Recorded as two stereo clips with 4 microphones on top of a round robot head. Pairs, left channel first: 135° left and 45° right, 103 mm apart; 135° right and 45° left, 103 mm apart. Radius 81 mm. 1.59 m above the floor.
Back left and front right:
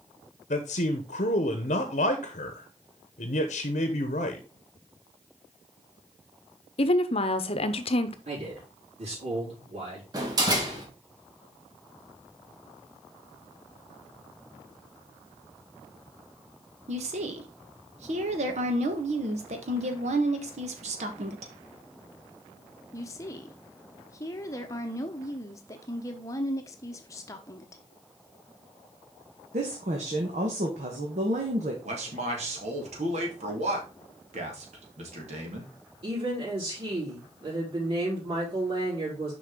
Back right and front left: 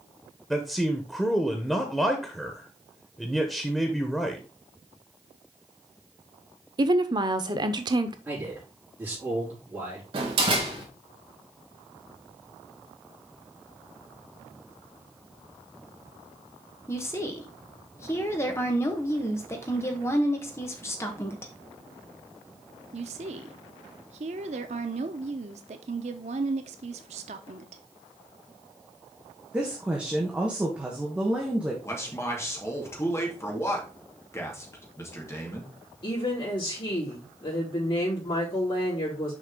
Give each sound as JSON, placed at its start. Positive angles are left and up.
{"t": 0.5, "sound": "a man speaking", "azimuth_deg": 140, "distance_m": 0.9}
{"t": 6.8, "sound": "a woman speaking", "azimuth_deg": 100, "distance_m": 0.8}
{"t": 8.2, "sound": "a man speaking", "azimuth_deg": -25, "distance_m": 4.0}
{"t": 10.1, "sound": "a door slam", "azimuth_deg": 5, "distance_m": 1.9}
{"t": 16.9, "sound": "a woman speaking", "azimuth_deg": -65, "distance_m": 1.3}
{"t": 22.9, "sound": "a woman speaking", "azimuth_deg": 70, "distance_m": 0.9}
{"t": 29.5, "sound": "a woman speaking", "azimuth_deg": -35, "distance_m": 1.3}
{"t": 31.8, "sound": "a man speaking", "azimuth_deg": -65, "distance_m": 2.5}
{"t": 36.0, "sound": "a woman speaking", "azimuth_deg": -85, "distance_m": 4.5}